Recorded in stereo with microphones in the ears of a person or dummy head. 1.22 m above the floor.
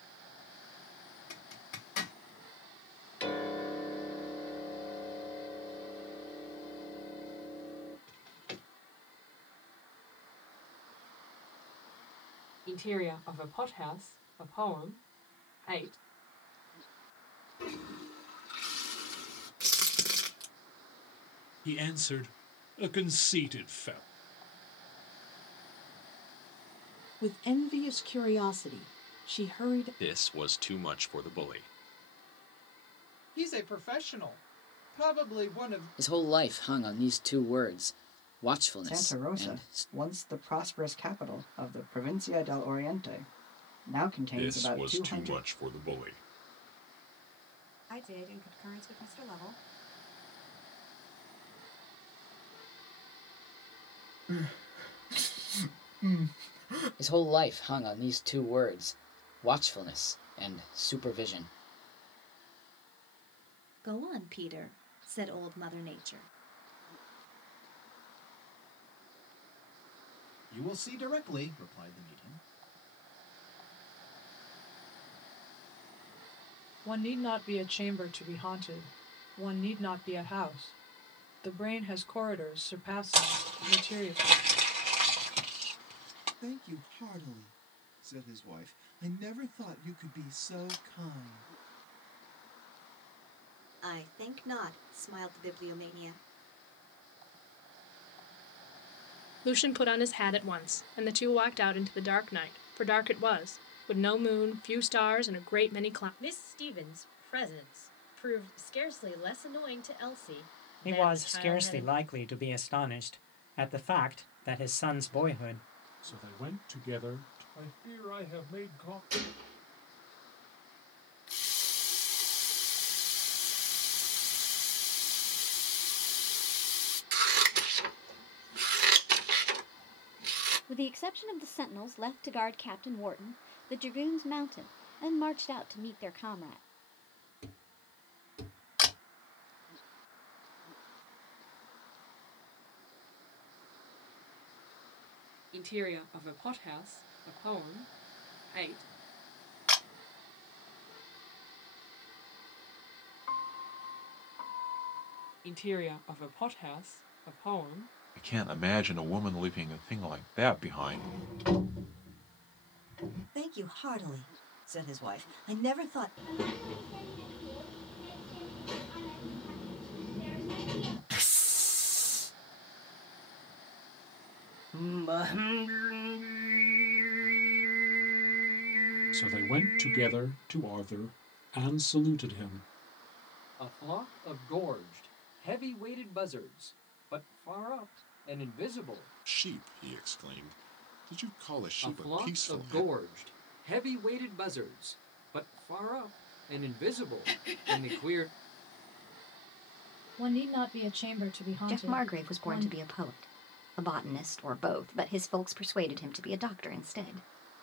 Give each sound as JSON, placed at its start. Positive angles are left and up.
{"t": 1.3, "sound": "a zipper", "side_deg": 40, "distance_m": 1.3}
{"t": 3.2, "sound": "a piano", "side_deg": 10, "distance_m": 1.0}
{"t": 8.1, "sound": "a drawer", "side_deg": -10, "distance_m": 0.9}
{"t": 12.7, "sound": "a woman speaking", "side_deg": 5, "distance_m": 1.3}
{"t": 17.6, "sound": "a toilet flushing", "side_deg": 55, "distance_m": 1.3}
{"t": 19.6, "sound": "a crack", "side_deg": -20, "distance_m": 0.9}
{"t": 21.6, "sound": "a man speaking", "side_deg": 40, "distance_m": 0.7}
{"t": 27.2, "sound": "a woman speaking", "side_deg": 25, "distance_m": 0.8}
{"t": 30.0, "sound": "a man speaking", "side_deg": 75, "distance_m": 0.5}
{"t": 33.4, "sound": "a woman speaking", "side_deg": 45, "distance_m": 1.1}
{"t": 36.0, "sound": "a man speaking", "side_deg": 25, "distance_m": 0.6}
{"t": 38.8, "sound": "a man speaking", "side_deg": -15, "distance_m": 1.1}
{"t": 44.4, "sound": "a man speaking", "side_deg": -45, "distance_m": 0.7}
{"t": 47.9, "sound": "a woman speaking", "side_deg": 5, "distance_m": 1.4}
{"t": 54.3, "sound": "crying", "side_deg": -55, "distance_m": 1.0}
{"t": 57.0, "sound": "a man speaking", "side_deg": 20, "distance_m": 0.8}
{"t": 63.8, "sound": "a woman speaking", "side_deg": -40, "distance_m": 0.6}
{"t": 70.5, "sound": "a man speaking", "side_deg": 40, "distance_m": 1.3}
{"t": 76.8, "sound": "a woman speaking", "side_deg": 5, "distance_m": 1.1}
{"t": 83.1, "sound": "knocking", "side_deg": -30, "distance_m": 0.7}
{"t": 86.4, "sound": "a man speaking", "side_deg": -40, "distance_m": 1.0}
{"t": 90.7, "sound": "a camera shutter", "side_deg": 30, "distance_m": 0.7}
{"t": 93.8, "sound": "a woman speaking", "side_deg": -55, "distance_m": 0.8}
{"t": 99.5, "sound": "a woman speaking", "side_deg": 65, "distance_m": 0.6}
{"t": 106.2, "sound": "a woman speaking", "side_deg": 70, "distance_m": 1.0}
{"t": 110.8, "sound": "a man speaking", "side_deg": 45, "distance_m": 0.9}
{"t": 116.0, "sound": "a man speaking", "side_deg": -10, "distance_m": 1.1}
{"t": 117.5, "sound": "a man speaking", "side_deg": 15, "distance_m": 1.4}
{"t": 119.1, "sound": "a gunshot", "side_deg": -35, "distance_m": 1.1}
{"t": 121.3, "sound": "a running tap", "side_deg": 70, "distance_m": 0.7}
{"t": 127.1, "sound": "scissors", "side_deg": -55, "distance_m": 0.6}
{"t": 130.7, "sound": "a woman speaking", "side_deg": 15, "distance_m": 0.5}
{"t": 137.4, "sound": "a thud", "side_deg": -40, "distance_m": 1.2}
{"t": 138.8, "sound": "a camera shutter", "side_deg": 35, "distance_m": 1.1}
{"t": 145.5, "sound": "a woman speaking", "side_deg": -50, "distance_m": 0.7}
{"t": 149.7, "sound": "a camera shutter", "side_deg": 5, "distance_m": 1.2}
{"t": 153.3, "sound": "a piano", "side_deg": 50, "distance_m": 0.9}
{"t": 155.4, "sound": "a woman speaking", "side_deg": 40, "distance_m": 0.6}
{"t": 158.2, "sound": "a man speaking", "side_deg": -5, "distance_m": 0.6}
{"t": 160.8, "sound": "a sliding door", "side_deg": 0, "distance_m": 1.6}
{"t": 163.3, "sound": "a man speaking", "side_deg": -60, "distance_m": 0.9}
{"t": 166.2, "sound": "a child speaking", "side_deg": 0, "distance_m": 0.8}
{"t": 171.1, "sound": "a hiss", "side_deg": -10, "distance_m": 0.7}
{"t": 174.7, "sound": "singing", "side_deg": -15, "distance_m": 0.5}
{"t": 179.1, "sound": "a man speaking", "side_deg": 20, "distance_m": 0.9}
{"t": 183.6, "sound": "a man speaking", "side_deg": 25, "distance_m": 1.1}
{"t": 189.3, "sound": "a man speaking", "side_deg": -80, "distance_m": 0.5}
{"t": 191.8, "sound": "a man speaking", "side_deg": -55, "distance_m": 0.8}
{"t": 197.2, "sound": "breathing", "side_deg": 40, "distance_m": 1.2}
{"t": 200.2, "sound": "a woman speaking", "side_deg": -30, "distance_m": 0.9}
{"t": 201.7, "sound": "a woman speaking", "side_deg": -5, "distance_m": 0.7}